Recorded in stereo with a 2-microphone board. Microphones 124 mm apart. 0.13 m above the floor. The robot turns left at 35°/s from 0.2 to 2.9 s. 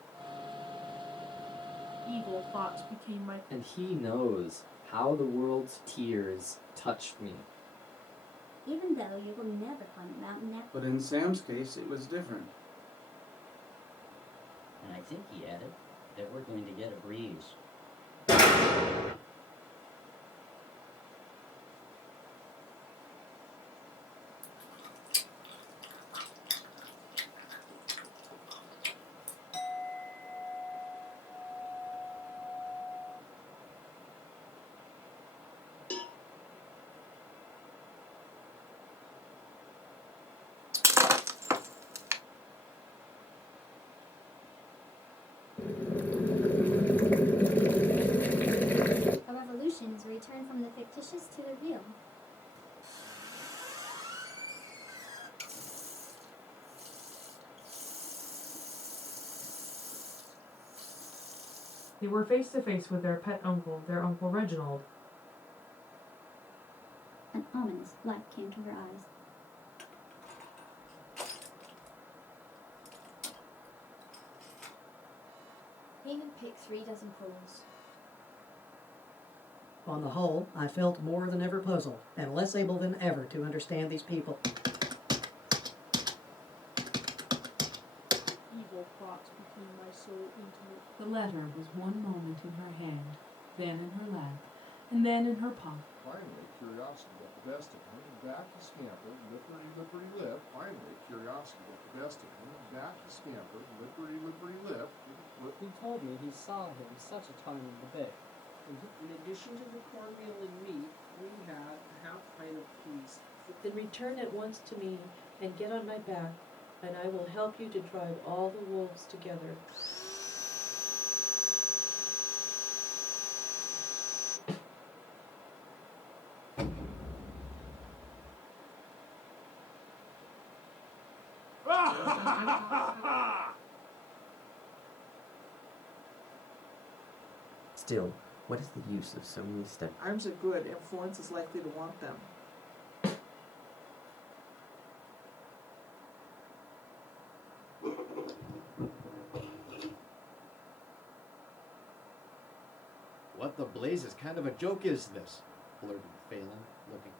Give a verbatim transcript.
Evil thoughts became my... And he knows how the world's tears touched me. Even though you will never find a mountain neck. But in Sam's case, it was different. And I think he added that we're going to get a breeze. Return from the fictitious to the real. They were face to face with their pet uncle, their Uncle Reginald. An ominous light came to her eyes. Haman picked three dozen pools. On the whole, I felt more than ever puzzled, and less able than ever to understand these people. Evil thoughts became my soul intimate. The letter was one moment in her hand, then in her lap, and then in her pocket. Finally, curiosity got the best of him, and back he scampered, lippery, lippery, lip. Finally, curiosity got the best of him, and back he scampered, lippery, lippery, lip. He told me he saw him such a time in the bay. In addition to the cornmeal and meat, we had a half pint of peas. Then return at once to me and get on my back, and I will help you to drive all the wolves together. Still, what is the use of so many steps? Arms are good, and Florence is likely to want them. What the blazes kind of a joke is this? Blurted Phelan, looking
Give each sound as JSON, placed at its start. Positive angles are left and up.
{"t": 2.1, "sound": "a woman speaking", "side_deg": -15, "distance_m": 1.1}
{"t": 3.5, "sound": "a man speaking", "side_deg": 10, "distance_m": 3.0}
{"t": 8.7, "sound": "a woman speaking", "side_deg": -20, "distance_m": 1.2}
{"t": 10.7, "sound": "a man speaking", "side_deg": -35, "distance_m": 1.7}
{"t": 14.8, "sound": "a man speaking", "side_deg": 5, "distance_m": 3.5}
{"t": 18.3, "sound": "a door slam", "side_deg": 35, "distance_m": 4.5}
{"t": 24.4, "sound": "chewing", "side_deg": 35, "distance_m": 2.0}
{"t": 29.5, "sound": "a clink", "side_deg": 10, "distance_m": 3.0}
{"t": 35.9, "sound": "a cowbell", "side_deg": 10, "distance_m": 0.6}
{"t": 40.7, "sound": "breaking glass", "side_deg": -25, "distance_m": 0.6}
{"t": 45.6, "sound": "boiling", "side_deg": 15, "distance_m": 0.6}
{"t": 49.3, "sound": "a woman speaking", "side_deg": 30, "distance_m": 3.0}
{"t": 52.5, "sound": "a squeak", "side_deg": -30, "distance_m": 1.2}
{"t": 55.4, "sound": "a running tap", "side_deg": -65, "distance_m": 2.0}
{"t": 62.0, "sound": "a woman speaking", "side_deg": 15, "distance_m": 1.6}
{"t": 67.3, "sound": "a woman speaking", "side_deg": 25, "distance_m": 4.0}
{"t": 69.8, "sound": "crushing", "side_deg": 5, "distance_m": 2.5}
{"t": 76.0, "sound": "a woman speaking", "side_deg": 25, "distance_m": 3.0}
{"t": 79.9, "sound": "a man speaking", "side_deg": 20, "distance_m": 1.6}
{"t": 84.4, "sound": "typing on a keyboard", "side_deg": -40, "distance_m": 0.7}
{"t": 88.5, "sound": "a woman speaking", "side_deg": 35, "distance_m": 4.5}
{"t": 91.0, "sound": "a woman speaking", "side_deg": -40, "distance_m": 2.5}
{"t": 96.0, "sound": "a man speaking", "side_deg": 35, "distance_m": 3.5}
{"t": 100.5, "sound": "a man speaking", "side_deg": -25, "distance_m": 1.2}
{"t": 105.6, "sound": "a man speaking", "side_deg": 40, "distance_m": 3.5}
{"t": 109.0, "sound": "a woman speaking", "side_deg": 0, "distance_m": 1.6}
{"t": 113.6, "sound": "a woman speaking", "side_deg": 10, "distance_m": 2.0}
{"t": 119.7, "sound": "sawing", "side_deg": 25, "distance_m": 0.6}
{"t": 124.5, "sound": "a snare drum", "side_deg": 10, "distance_m": 3.5}
{"t": 126.6, "sound": "an explosion", "side_deg": 15, "distance_m": 4.5}
{"t": 131.7, "sound": "laughter", "side_deg": -25, "distance_m": 1.3}
{"t": 137.8, "sound": "a man speaking", "side_deg": 30, "distance_m": 1.2}
{"t": 140.0, "sound": "a woman speaking", "side_deg": -25, "distance_m": 1.2}
{"t": 143.0, "sound": "a snare drum", "side_deg": 15, "distance_m": 2.5}
{"t": 147.8, "sound": "writing", "side_deg": 45, "distance_m": 2.0}
{"t": 153.3, "sound": "a man speaking", "side_deg": 5, "distance_m": 1.6}